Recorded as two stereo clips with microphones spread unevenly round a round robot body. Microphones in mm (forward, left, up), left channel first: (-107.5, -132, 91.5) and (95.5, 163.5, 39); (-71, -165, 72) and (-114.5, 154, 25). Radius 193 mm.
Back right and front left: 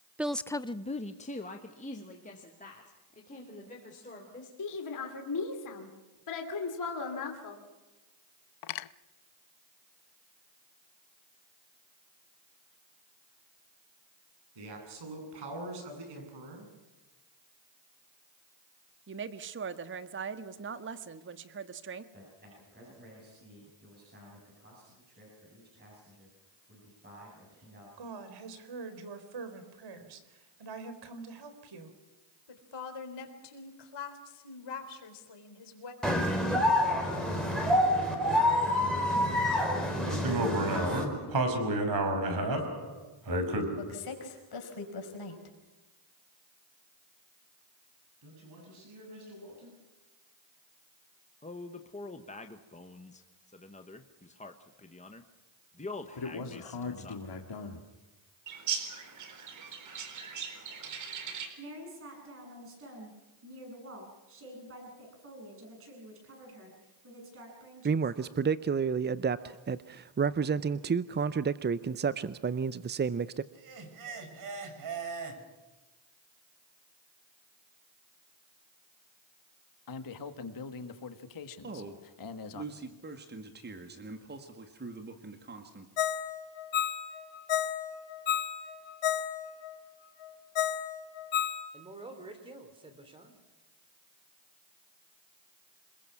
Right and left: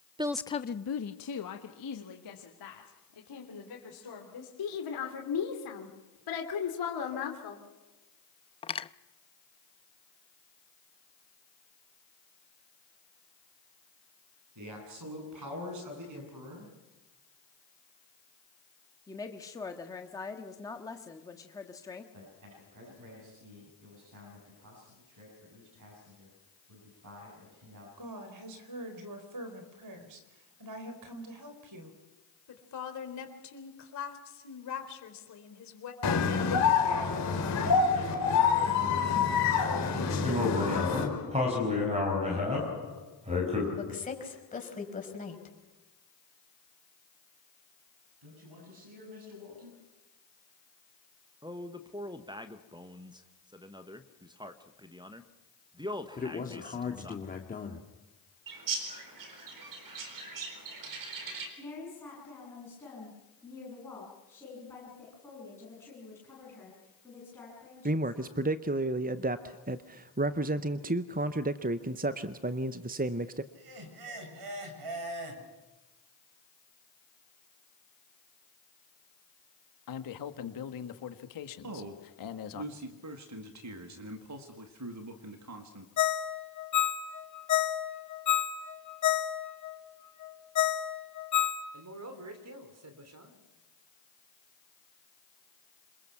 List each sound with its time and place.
0.2 s a woman speaking: 115° left, 0.6 m; by 4.5 s 55° right, 4.5 m
4.6 s a woman speaking: 85° right, 3 m
8.6 s cutlery clinking: 155° right, 0.6 m
14.6 s a man speaking: 60° left, 8.5 m
19.1 s a woman speaking: straight ahead, 1.3 m
22.1 s a man speaking: 120° left, 8.5 m
28.0 s a woman speaking: 65° left, 4 m
32.5 s a woman speaking: 110° right, 4 m
36.0 s a scream: 35° right, 4.5 m
40.1 s a man speaking: 25° left, 5.5 m
43.8 s a woman speaking: 145° right, 5.5 m
48.2 s a man speaking: 95° left, 7 m
51.4 s a man speaking: 165° left, 1.4 m
56.1 s a man speaking: 150° right, 2 m
58.5 s a bird: 90° left, 4 m
61.6 s a woman speaking: straight ahead, 8 m
67.8 s a man speaking: 75° left, 0.6 m
73.5 s laughter: 85° left, 6 m
79.9 s a man speaking: 95° right, 1.7 m
81.6 s a man speaking: 110° left, 1.9 m
86.0 s a ringtone: 115° right, 1.7 m
91.7 s a man speaking: 130° left, 3 m